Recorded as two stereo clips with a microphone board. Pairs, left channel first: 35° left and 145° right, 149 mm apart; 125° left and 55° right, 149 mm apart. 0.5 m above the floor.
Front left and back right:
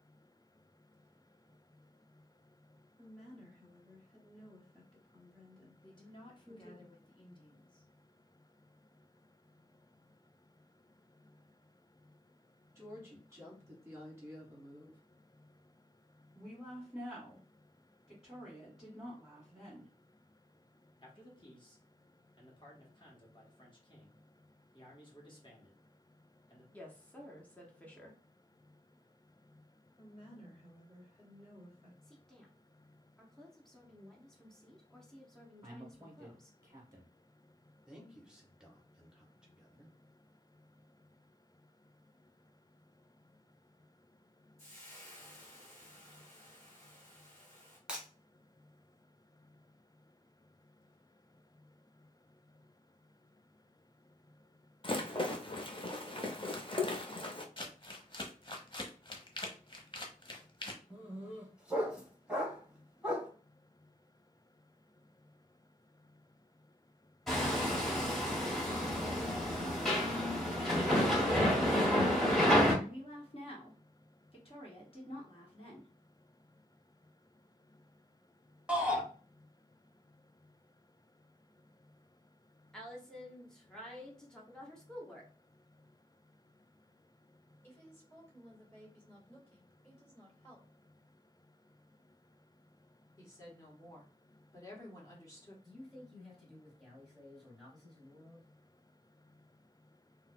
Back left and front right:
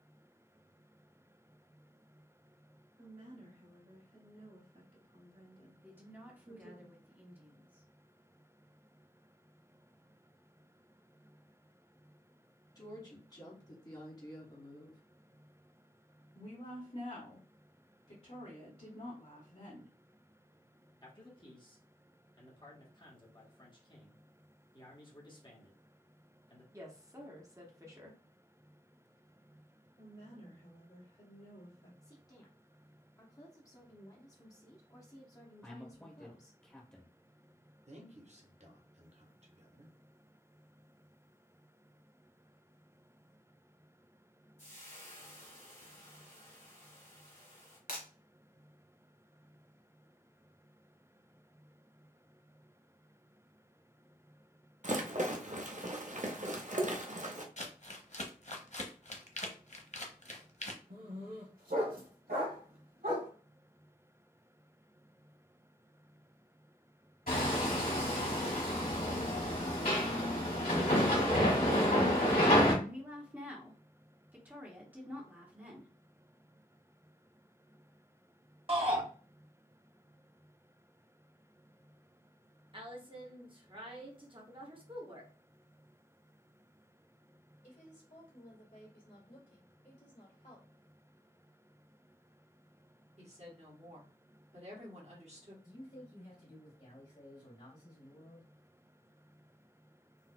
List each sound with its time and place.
3.0 s a woman speaking: 50° right, 1.7 m
5.8 s a woman speaking: 15° left, 0.9 m
12.8 s a woman speaking: 155° left, 1.4 m
16.4 s a woman speaking: 130° left, 1.6 m
21.0 s a man speaking: 80° left, 1.1 m
26.7 s a woman speaking: 30° right, 0.9 m
30.0 s a woman speaking: 105° left, 1.8 m
32.0 s a woman speaking: 115° left, 0.7 m
35.6 s a man speaking: 165° right, 0.7 m
37.9 s a man speaking: 65° right, 1.0 m
44.6 s frying: 100° left, 2 m
47.9 s breaking glass: 130° left, 1.1 m
54.8 s a rattle: 20° right, 0.5 m
57.6 s crumpling: 90° left, 0.6 m
60.9 s a dog barking: 65° right, 1.2 m
67.3 s hammering: 125° left, 1.7 m
72.8 s a woman speaking: 20° left, 1.2 m
78.7 s a shout: 65° right, 1.1 m
82.7 s a woman speaking: 50° right, 1.0 m
87.6 s a woman speaking: 105° left, 2 m
93.2 s a woman speaking: 30° right, 1.3 m
95.6 s a man speaking: 120° left, 2 m